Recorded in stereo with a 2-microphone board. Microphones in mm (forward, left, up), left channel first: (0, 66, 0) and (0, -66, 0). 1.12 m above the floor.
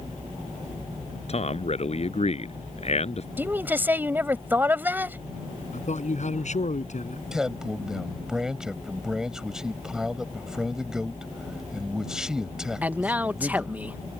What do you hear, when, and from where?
1.3 s a man speaking: 50° left (ahead or behind)
3.4 s a woman speaking: 15° right (ahead or behind)
5.7 s a man speaking: 60° left (ahead or behind)
7.3 s a man speaking: 5° right (ahead or behind)
12.8 s a man speaking: 10° right (ahead or behind)